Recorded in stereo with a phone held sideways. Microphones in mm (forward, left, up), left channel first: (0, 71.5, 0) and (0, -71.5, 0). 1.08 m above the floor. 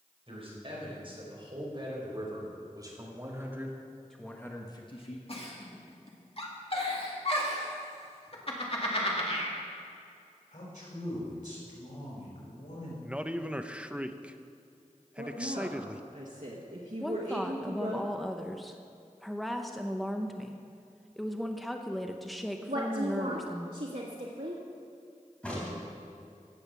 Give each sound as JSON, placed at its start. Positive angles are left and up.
{"t": 0.3, "sound": "a man speaking", "side_deg": -45, "distance_m": 5.5}
{"t": 5.3, "sound": "a giggle", "side_deg": 45, "distance_m": 1.9}
{"t": 10.5, "sound": "a man speaking", "side_deg": 75, "distance_m": 5.0}
{"t": 13.0, "sound": "a man speaking", "side_deg": -10, "distance_m": 0.7}
{"t": 15.2, "sound": "a woman speaking", "side_deg": -65, "distance_m": 1.5}
{"t": 17.0, "sound": "a woman speaking", "side_deg": 0, "distance_m": 0.7}
{"t": 22.7, "sound": "a woman speaking", "side_deg": -75, "distance_m": 1.6}
{"t": 25.4, "sound": "a crack", "side_deg": 10, "distance_m": 4.5}